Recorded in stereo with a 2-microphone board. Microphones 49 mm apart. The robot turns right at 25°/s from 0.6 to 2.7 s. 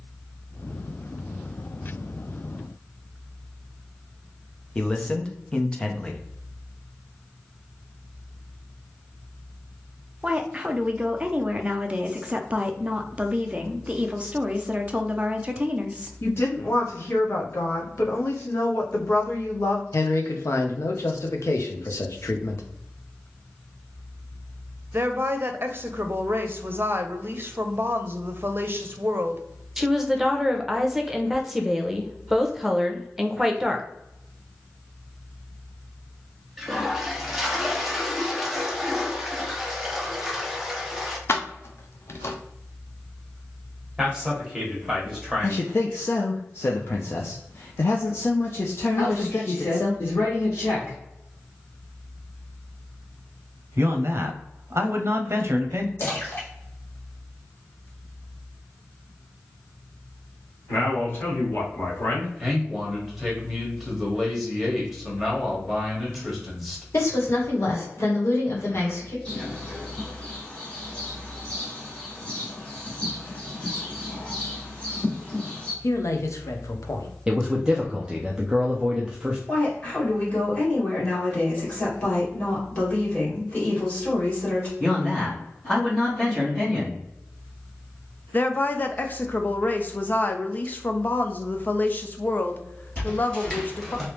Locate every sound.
4.8 s a man speaking: 20° left (ahead or behind), 0.8 m
10.2 s a woman speaking: 25° right (ahead or behind), 0.6 m
16.2 s a woman speaking: 55° left (ahead or behind), 0.8 m
19.9 s a man speaking: 70° left (ahead or behind), 0.7 m
24.9 s a woman speaking: 45° right (ahead or behind), 0.6 m
29.8 s a woman speaking: 5° right (ahead or behind), 0.7 m
36.6 s a toilet flushing: 5° right (ahead or behind), 0.8 m
41.3 s keys jangling: 60° left (ahead or behind), 0.6 m
44.0 s a man speaking: 15° right (ahead or behind), 1.4 m
45.4 s a man speaking: 55° left (ahead or behind), 0.5 m
49.0 s a man speaking: 70° left (ahead or behind), 1.5 m
53.8 s a man speaking: 60° right (ahead or behind), 0.6 m
56.0 s a splash: 50° left (ahead or behind), 1.3 m
60.7 s a man speaking: 45° left (ahead or behind), 1.3 m
62.4 s a man speaking: 5° right (ahead or behind), 1.5 m
66.9 s a woman speaking: 70° left (ahead or behind), 1.7 m
69.2 s a bird: 25° left (ahead or behind), 1.4 m
75.8 s a man speaking: 75° left (ahead or behind), 0.7 m
77.3 s a man speaking: 15° right (ahead or behind), 0.5 m
79.5 s a woman speaking: 30° left (ahead or behind), 2 m
84.8 s a man speaking: 15° left (ahead or behind), 1.4 m
88.3 s a woman speaking: 35° left (ahead or behind), 0.6 m
93.0 s footsteps: 35° left (ahead or behind), 1.6 m; by 94.1 s 5° right (ahead or behind), 1.4 m